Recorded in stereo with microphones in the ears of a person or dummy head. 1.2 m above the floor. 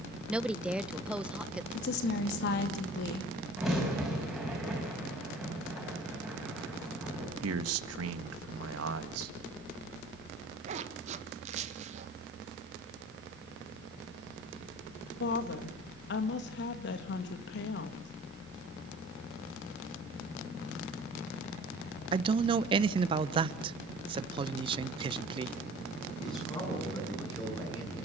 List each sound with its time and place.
0.3 s a woman speaking: 5° right (ahead or behind), 0.9 m
1.7 s a woman speaking: 55° left (ahead or behind), 2.5 m
3.6 s a crack: 5° right (ahead or behind), 6 m
7.4 s a man speaking: 80° right, 1.4 m
10.7 s a zipper: 40° right (ahead or behind), 1.5 m
15.2 s a woman speaking: 60° left (ahead or behind), 2.0 m
22.1 s a man speaking: 30° right (ahead or behind), 0.8 m
26.2 s a man speaking: 25° left (ahead or behind), 9.5 m